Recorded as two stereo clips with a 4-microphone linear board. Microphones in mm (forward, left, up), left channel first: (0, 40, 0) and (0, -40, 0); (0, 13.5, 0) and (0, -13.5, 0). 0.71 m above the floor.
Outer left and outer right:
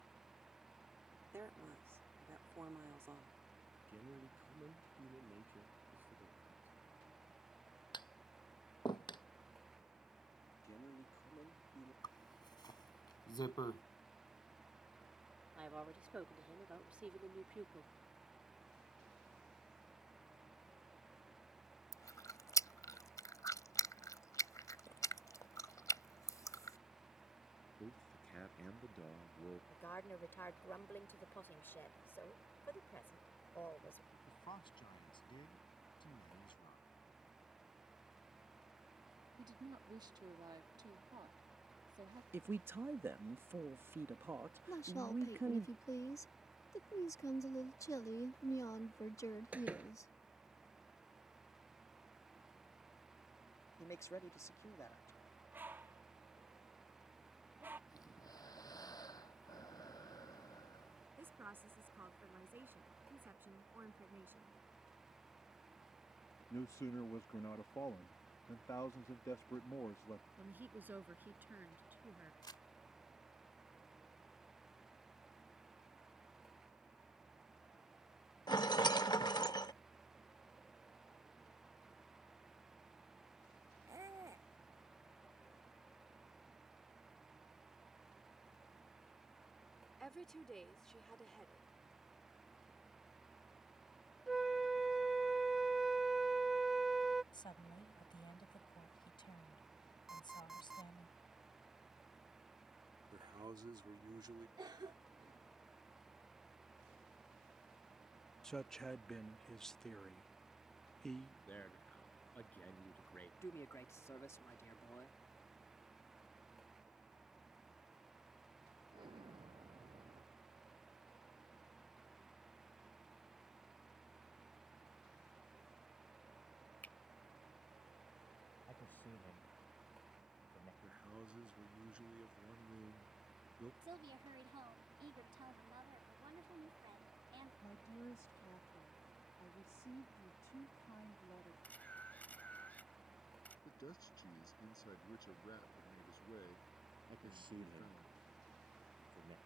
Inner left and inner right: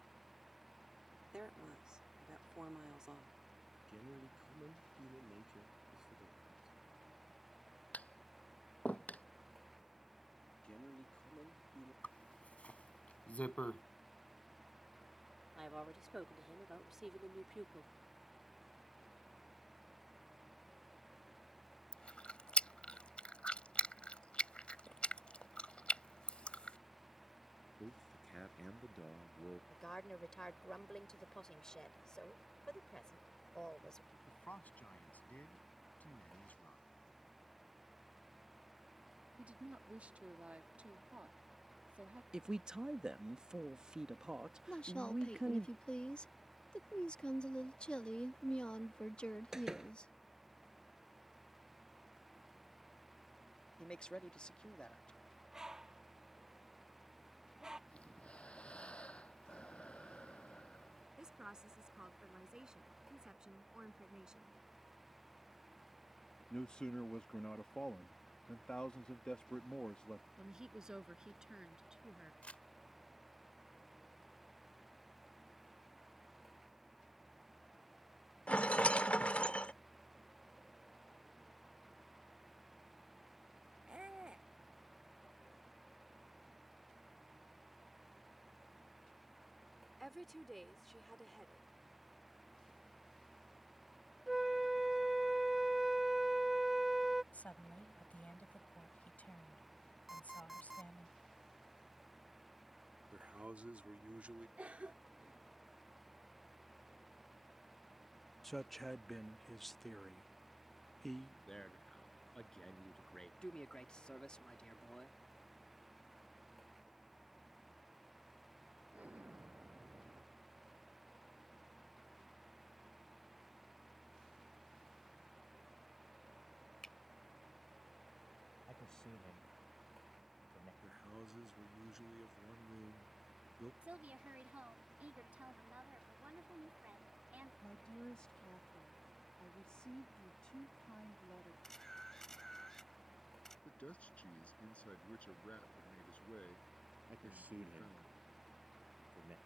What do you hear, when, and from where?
1.3 s a woman speaking: 30° right (ahead or behind)
3.9 s a man speaking: 25° right (ahead or behind)
7.9 s tapping: 65° left (ahead or behind)
10.6 s a man speaking: 40° left (ahead or behind)
12.0 s a zipper: 60° left (ahead or behind)
15.6 s a woman speaking: 15° right (ahead or behind)
21.9 s chewing: 45° left (ahead or behind)
27.8 s a man speaking: 10° left (ahead or behind)
29.7 s a woman speaking: 30° left (ahead or behind)
34.1 s a man speaking: 80° left
39.4 s a woman speaking: 55° right (ahead or behind)
42.3 s a man speaking: 25° right (ahead or behind)
44.7 s a woman speaking: 40° left (ahead or behind)
49.5 s a door slam: 15° right (ahead or behind)
53.8 s a man speaking: 35° left (ahead or behind)
55.5 s a bird: 25° right (ahead or behind)
57.9 s breathing: 50° left (ahead or behind)
61.2 s a woman speaking: 25° right (ahead or behind)
66.5 s a man speaking: 40° left (ahead or behind)
70.4 s a woman speaking: 20° right (ahead or behind)
72.4 s crumpling: 60° left (ahead or behind)
78.5 s a rattle: 60° left (ahead or behind)
83.9 s a squeak: 40° right (ahead or behind)
90.0 s a woman speaking: 5° left (ahead or behind)
94.3 s a flute: centre (ahead or behind)
97.3 s a woman speaking: 75° left (ahead or behind)
100.1 s an alarm clock: 5° right (ahead or behind)
103.1 s a man speaking: 60° right (ahead or behind)
104.6 s a cough: 60° right (ahead or behind)
108.4 s a man speaking: 5° left (ahead or behind)
111.5 s a man speaking: 20° left (ahead or behind)
113.4 s a man speaking: 35° left (ahead or behind)
118.9 s an explosion: 80° right
126.8 s a finger snap: 20° left (ahead or behind)
128.7 s a man speaking: 20° left (ahead or behind)
130.8 s a man speaking: 15° right (ahead or behind)
133.8 s a woman speaking: 70° right (ahead or behind)
137.6 s a woman speaking: 40° left (ahead or behind)
141.6 s a camera shutter: 20° left (ahead or behind)
143.7 s a man speaking: 50° left (ahead or behind)
147.1 s a man speaking: 85° right